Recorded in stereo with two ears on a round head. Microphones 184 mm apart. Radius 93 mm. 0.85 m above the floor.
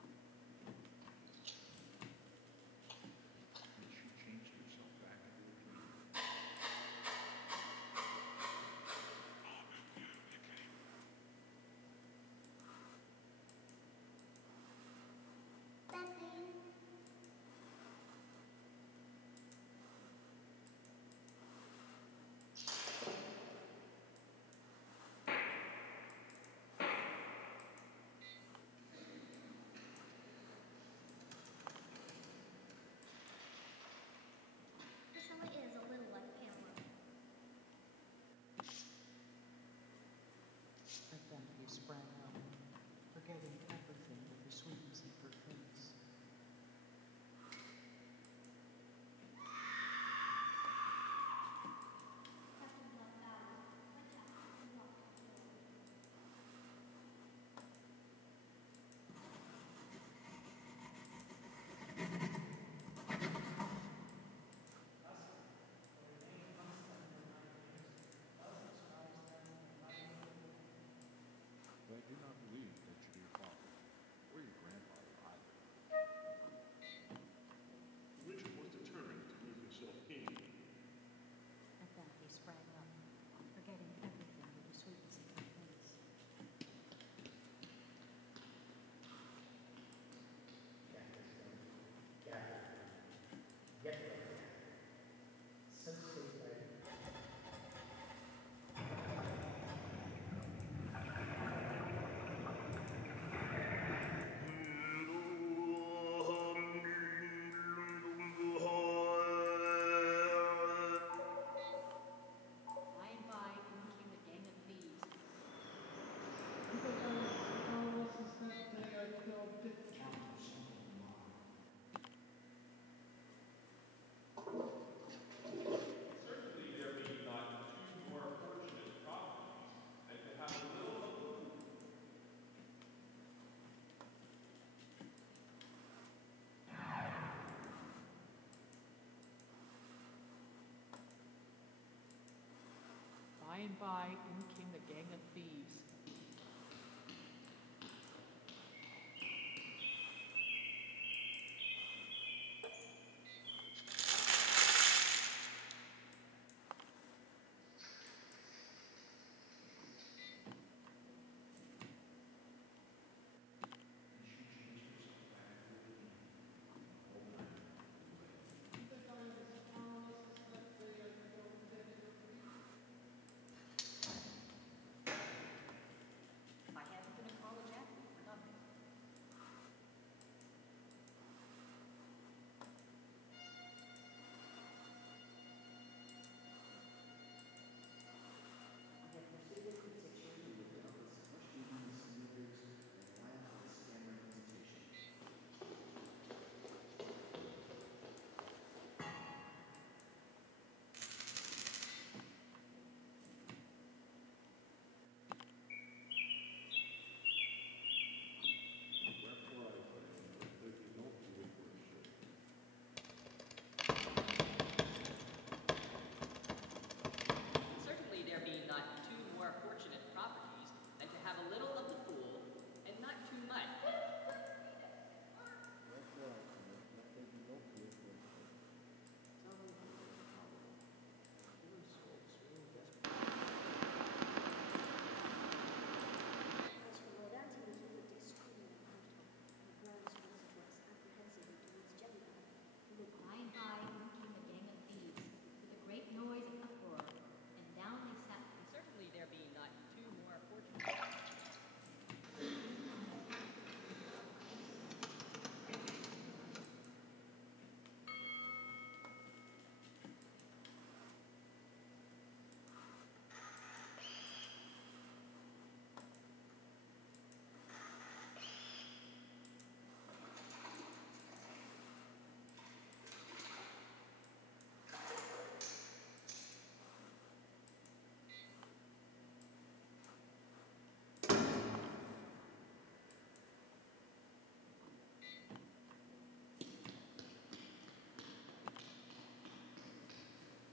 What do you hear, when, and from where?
1.0 s footsteps: 45° right (ahead or behind), 1.1 m; by 3.7 s 30° left (ahead or behind), 1.1 m
3.8 s a man speaking: 50° right (ahead or behind), 1.2 m
6.1 s writing: 10° right (ahead or behind), 4 m
9.4 s whispering: 30° left (ahead or behind), 0.8 m
15.9 s a child speaking: centre (ahead or behind), 1.3 m
22.6 s breaking glass: 15° right (ahead or behind), 3.5 m
25.3 s a gunshot: 45° left (ahead or behind), 0.9 m
28.8 s typing on a keyboard: 55° right (ahead or behind), 2.5 m
33.0 s crushing: 25° right (ahead or behind), 3 m
35.1 s a woman speaking: 65° right (ahead or behind), 1.3 m
38.6 s tearing paper: 40° left (ahead or behind), 1.3 m
41.1 s a woman speaking: 15° right (ahead or behind), 1.0 m
47.5 s a finger snap: 40° right (ahead or behind), 2 m
49.4 s a scream: 80° right, 4.5 m
52.6 s a woman speaking: 35° left (ahead or behind), 5.5 m
59.1 s writing: centre (ahead or behind), 0.9 m
64.9 s a man speaking: 25° right (ahead or behind), 5.5 m
71.9 s a man speaking: 20° right (ahead or behind), 0.6 m
75.9 s a flute: 40° left (ahead or behind), 0.9 m
78.2 s a man speaking: centre (ahead or behind), 2 m
81.8 s a woman speaking: 10° left (ahead or behind), 0.9 m
86.6 s running footsteps: centre (ahead or behind), 1.0 m; by 91.8 s 80° right, 7 m
90.9 s a man speaking: 15° right (ahead or behind), 3 m
96.8 s writing: 10° right (ahead or behind), 1.6 m
98.8 s breathing: 10° left (ahead or behind), 1.3 m
104.3 s singing: 35° left (ahead or behind), 0.8 m
111.1 s a phone ringing: 45° left (ahead or behind), 1.9 m
112.9 s a woman speaking: centre (ahead or behind), 2 m
115.2 s dripping: 80° left, 7 m
116.7 s a man speaking: 35° left (ahead or behind), 1.4 m
119.8 s a man speaking: 40° left (ahead or behind), 6.5 m
124.4 s a toilet flushing: 20° right (ahead or behind), 0.8 m
126.0 s a man speaking: 15° left (ahead or behind), 6 m
130.5 s a clunk: 65° right (ahead or behind), 0.6 m
136.7 s a whoosh: 5° right (ahead or behind), 1.0 m
143.4 s a woman speaking: 5° right (ahead or behind), 0.7 m
146.1 s running footsteps: 80° left, 5.5 m; by 149.7 s 75° left (ahead or behind), 5 m
148.7 s a bird: 25° right (ahead or behind), 5 m
152.6 s crumpling: 65° right (ahead or behind), 0.8 m
157.6 s scissors: 5° right (ahead or behind), 5.5 m
164.1 s a man speaking: 85° right, 6.5 m
168.8 s a man speaking: 25° right (ahead or behind), 3 m
173.5 s a hiss: 5° left (ahead or behind), 1.1 m
175.1 s a gunshot: 10° right (ahead or behind), 1.4 m
176.8 s a man speaking: 5° left (ahead or behind), 2.5 m
183.3 s a violin: 60° left (ahead or behind), 3.5 m
189.0 s a woman speaking: 15° left (ahead or behind), 2.5 m
190.4 s a man speaking: 35° right (ahead or behind), 2 m
195.2 s running footsteps: 20° left (ahead or behind), 3.5 m; by 198.9 s 20° right (ahead or behind), 5 m
199.0 s a thud: 5° left (ahead or behind), 3.5 m
200.9 s a rattle: 50° right (ahead or behind), 1.4 m
205.7 s a bird: 55° left (ahead or behind), 0.9 m
209.2 s a man speaking: 35° right (ahead or behind), 1.9 m
213.0 s a rattle: 5° left (ahead or behind), 0.6 m
217.7 s a man speaking: 70° left (ahead or behind), 1.7 m
223.8 s a shout: 60° left (ahead or behind), 3.5 m
225.9 s a man speaking: 30° right (ahead or behind), 0.9 m
229.4 s a man speaking: 35° left (ahead or behind), 1.7 m
233.0 s a pop: 70° right (ahead or behind), 0.5 m
236.8 s a woman speaking: 40° left (ahead or behind), 1.8 m
243.2 s a woman speaking: 75° left (ahead or behind), 1.2 m
248.6 s a man speaking: 40° left (ahead or behind), 0.6 m
250.8 s a splash: 5° left (ahead or behind), 1.0 m
252.2 s typing on a keyboard: 5° right (ahead or behind), 1.0 m
258.1 s a bell: 65° left (ahead or behind), 3 m
263.1 s a camera shutter: 5° left (ahead or behind), 2 m
270.1 s a splash: 15° right (ahead or behind), 2 m
275.6 s a camera shutter: 70° right (ahead or behind), 3.5 m
281.2 s a door slam: 70° right (ahead or behind), 1.4 m
286.6 s running footsteps: 35° right (ahead or behind), 1.7 m; by 290.7 s 80° right, 6.5 m